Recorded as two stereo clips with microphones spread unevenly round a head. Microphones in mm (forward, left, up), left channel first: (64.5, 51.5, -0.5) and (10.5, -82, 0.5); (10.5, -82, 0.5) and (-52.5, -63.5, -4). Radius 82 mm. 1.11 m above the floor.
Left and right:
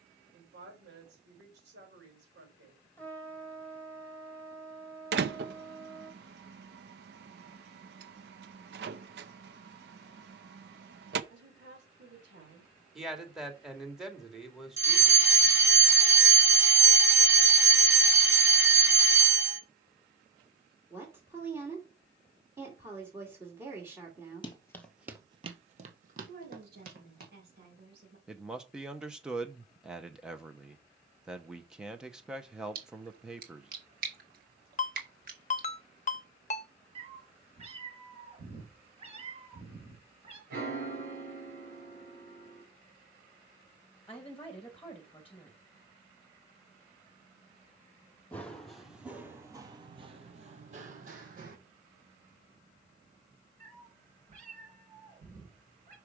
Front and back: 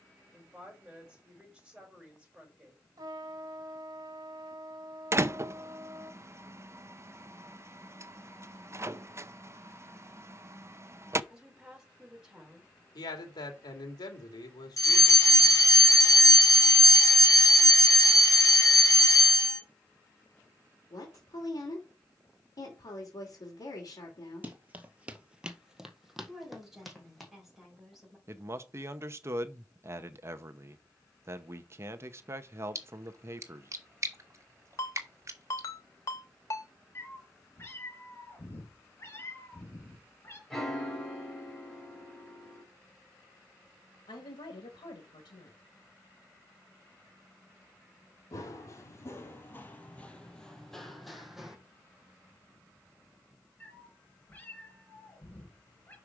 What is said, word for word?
In five minutes, we reached Saberine's front gate. As we passed through the town, he added that an indemnity was due him. What, Pollyanna? Aunt Polly's voice was very sharp now. Who are those gentlemen? Asked Danglars. It must be understood, added Everly, that we can't expect help from the papers. I have invited a party for tonight.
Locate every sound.
0.3 s a woman speaking: 120° right, 4.5 m
3.0 s a trumpet: 145° left, 1.4 m
5.1 s a door slam: 145° right, 0.6 m
11.3 s a woman speaking: 115° right, 3.5 m
12.9 s a man speaking: 25° right, 2 m
14.8 s a fire alarm: 40° right, 2.5 m
20.9 s a woman speaking: 40° right, 3 m
24.4 s running footsteps: 105° left, 1.3 m; by 27.3 s 105° right, 3.5 m
26.3 s a woman speaking: 110° right, 4 m
28.3 s a man speaking: 165° left, 0.7 m
32.8 s a splash: 155° right, 1.6 m
34.8 s a ringtone: 35° left, 0.8 m
37.0 s a cat meowing: 65° right, 4 m
40.5 s a piano: 100° right, 5 m
44.1 s a woman speaking: 10° right, 1.7 m
48.3 s running footsteps: 10° right, 1.7 m; by 51.6 s 110° right, 2 m
53.6 s a cat meowing: 80° right, 5 m